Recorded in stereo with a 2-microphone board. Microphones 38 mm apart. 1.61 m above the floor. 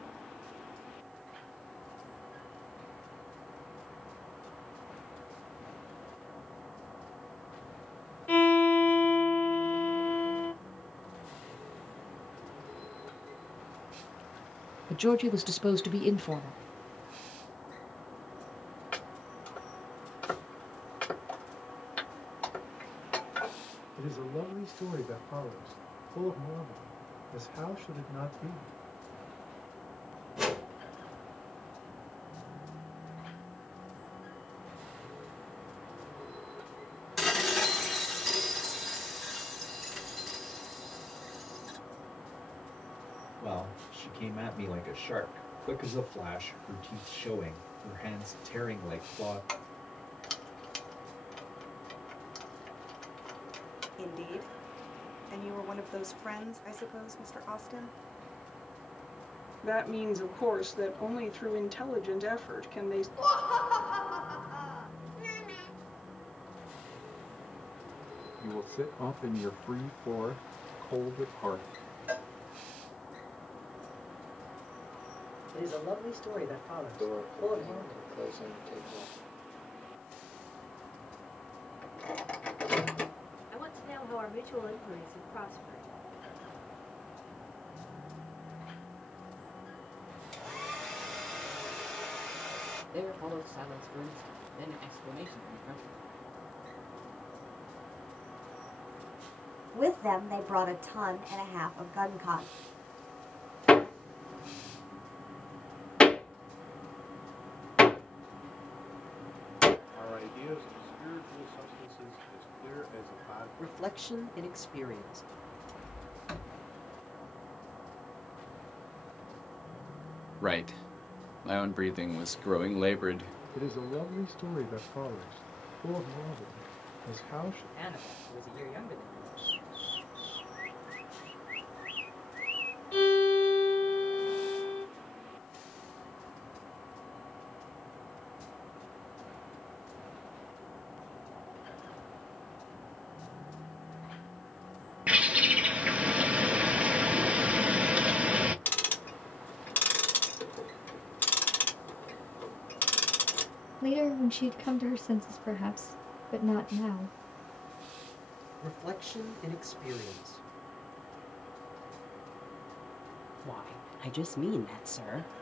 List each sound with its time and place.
8.3 s a violin: 55° left (ahead or behind), 0.9 m
14.9 s a woman speaking: 5° left (ahead or behind), 0.7 m
18.9 s chopping: 35° left (ahead or behind), 1.6 m
24.0 s a man speaking: 5° left (ahead or behind), 2.0 m
30.4 s a whoosh: 10° right (ahead or behind), 1.1 m
37.2 s dishes clattering: centre (ahead or behind), 1.1 m
43.4 s a man speaking: 20° left (ahead or behind), 1.3 m
49.5 s keys jangling: 10° left (ahead or behind), 1.1 m
54.0 s a woman speaking: 10° left (ahead or behind), 0.7 m
59.6 s a woman speaking: 5° left (ahead or behind), 0.9 m
63.2 s laughter: 20° left (ahead or behind), 1.1 m
65.2 s a child speaking: 30° left (ahead or behind), 0.9 m
68.4 s a man speaking: 55° left (ahead or behind), 1.4 m
72.1 s a cowbell: 50° right (ahead or behind), 1.2 m
75.5 s a man speaking: 25° left (ahead or behind), 1.8 m
77.0 s a microwave: 35° left (ahead or behind), 1.3 m
83.5 s a woman speaking: 60° left (ahead or behind), 1.9 m
90.3 s a hair dryer: 5° left (ahead or behind), 2 m
92.9 s a man speaking: 40° right (ahead or behind), 0.7 m
99.7 s a woman speaking: 85° right, 1.1 m
103.7 s hammering: 25° left (ahead or behind), 0.9 m
110.0 s a man speaking: 50° left (ahead or behind), 1.9 m
113.6 s a man speaking: 5° left (ahead or behind), 1.0 m
115.3 s a sliding door: centre (ahead or behind), 2 m
120.4 s a man speaking: 10° left (ahead or behind), 0.5 m
123.5 s a man speaking: 40° left (ahead or behind), 0.6 m
127.8 s a man speaking: 45° left (ahead or behind), 1.3 m
129.4 s a bird: 45° left (ahead or behind), 0.8 m
132.9 s a violin: 60° left (ahead or behind), 1.7 m
145.1 s a bird: 35° right (ahead or behind), 0.5 m
148.7 s ticking: 60° left (ahead or behind), 0.8 m
153.8 s a woman speaking: 30° left (ahead or behind), 0.9 m
158.6 s a man speaking: 5° left (ahead or behind), 1.8 m
163.4 s a woman speaking: 25° left (ahead or behind), 0.6 m